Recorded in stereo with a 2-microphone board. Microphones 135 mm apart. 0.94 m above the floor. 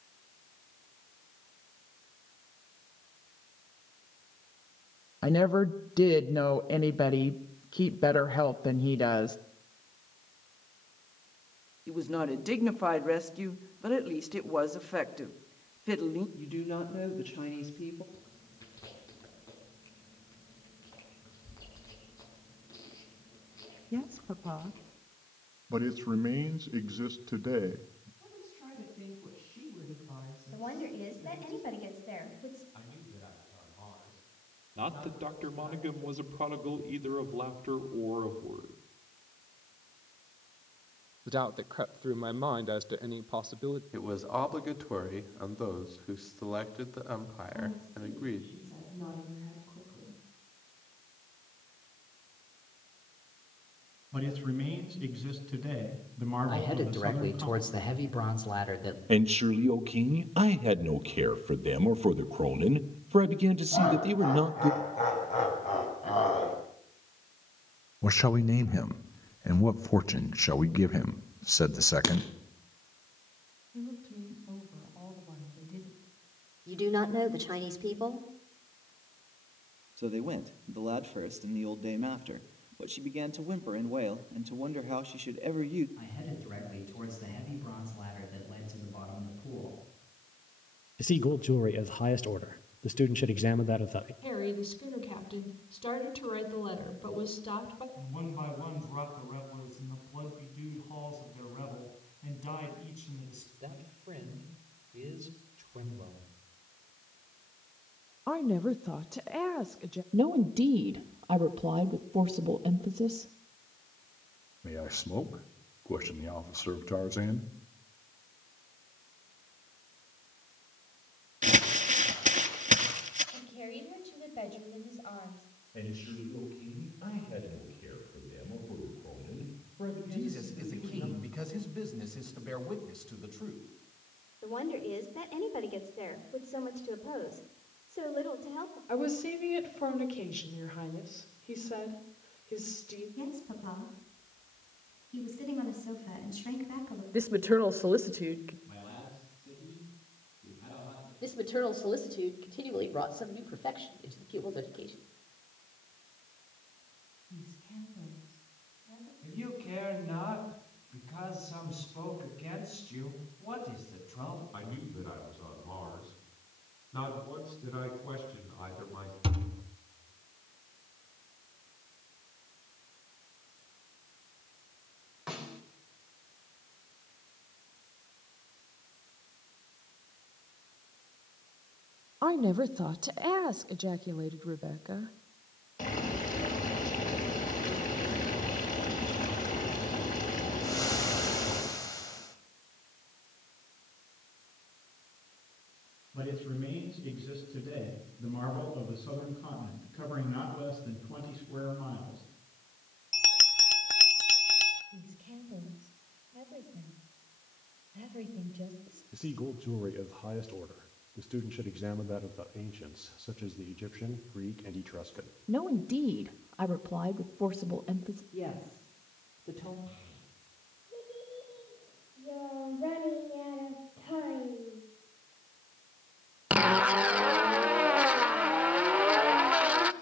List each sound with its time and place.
5.2 s a woman speaking: 30° left (ahead or behind), 0.6 m
11.9 s a woman speaking: centre (ahead or behind), 1.5 m
16.4 s a woman speaking: 65° left (ahead or behind), 1.9 m
18.1 s chewing: 25° left (ahead or behind), 6 m
23.9 s a woman speaking: 10° right (ahead or behind), 0.8 m
25.7 s a man speaking: 30° right (ahead or behind), 0.8 m
28.2 s a woman speaking: 15° left (ahead or behind), 9.5 m
30.5 s a woman speaking: 80° left, 5.5 m
32.7 s a man speaking: 40° left (ahead or behind), 7 m
34.8 s a man speaking: 70° right (ahead or behind), 1.6 m
41.3 s a man speaking: 35° right (ahead or behind), 0.6 m
43.9 s a man speaking: centre (ahead or behind), 2.0 m
47.5 s a woman speaking: 35° left (ahead or behind), 7.5 m
54.1 s a man speaking: 5° right (ahead or behind), 6.5 m
56.5 s a man speaking: 35° left (ahead or behind), 2.5 m
59.1 s a man speaking: 55° right (ahead or behind), 0.9 m
63.7 s laughter: 60° left (ahead or behind), 6 m
68.0 s a man speaking: 20° left (ahead or behind), 0.7 m
72.0 s writing: 25° left (ahead or behind), 2 m
73.7 s a woman speaking: 15° left (ahead or behind), 5 m
76.7 s a woman speaking: 25° right (ahead or behind), 2.5 m
80.0 s a man speaking: 55° right (ahead or behind), 1.1 m
86.0 s a man speaking: 75° left (ahead or behind), 9.5 m
91.0 s a man speaking: 70° left (ahead or behind), 0.7 m
94.2 s a woman speaking: 45° left (ahead or behind), 3.5 m
98.0 s a man speaking: 60° left (ahead or behind), 8 m
103.6 s a man speaking: 65° right (ahead or behind), 4 m
108.3 s a woman speaking: centre (ahead or behind), 0.6 m
110.1 s a woman speaking: 50° right (ahead or behind), 0.8 m
114.6 s a man speaking: 25° left (ahead or behind), 1.6 m
121.4 s crumpling: 65° right (ahead or behind), 2 m
123.3 s a woman speaking: 55° left (ahead or behind), 4.5 m
125.7 s a man speaking: 80° left, 5.5 m
130.1 s a man speaking: 5° left (ahead or behind), 5.5 m
134.4 s a woman speaking: 55° left (ahead or behind), 3.5 m
138.9 s a woman speaking: 70° left (ahead or behind), 3.5 m
143.2 s a woman speaking: 85° left, 7.5 m
147.1 s a woman speaking: 20° right (ahead or behind), 1.2 m
148.7 s a man speaking: 80° left, 9 m
151.2 s a woman speaking: 35° left (ahead or behind), 2.5 m
157.3 s a woman speaking: 75° left (ahead or behind), 8 m
159.2 s a man speaking: 50° left (ahead or behind), 9 m
164.5 s a man speaking: 35° left (ahead or behind), 9.5 m
169.2 s a thud: 40° right (ahead or behind), 1.2 m
175.3 s a snare drum: 5° right (ahead or behind), 5 m
182.2 s a woman speaking: 35° right (ahead or behind), 0.8 m
185.8 s boiling: 75° left (ahead or behind), 5.5 m
190.6 s frying: 30° left (ahead or behind), 2.5 m
196.1 s a man speaking: 35° left (ahead or behind), 8.5 m
203.1 s a bell: 65° left (ahead or behind), 0.9 m
204.9 s a woman speaking: 75° right (ahead or behind), 4 m
209.1 s a man speaking: 5° right (ahead or behind), 1.3 m
215.5 s a woman speaking: 5° right (ahead or behind), 1.0 m
218.3 s a woman speaking: 60° left (ahead or behind), 3.5 m
219.9 s a child speaking: 45° left (ahead or behind), 4 m
226.5 s a zipper: 10° right (ahead or behind), 0.8 m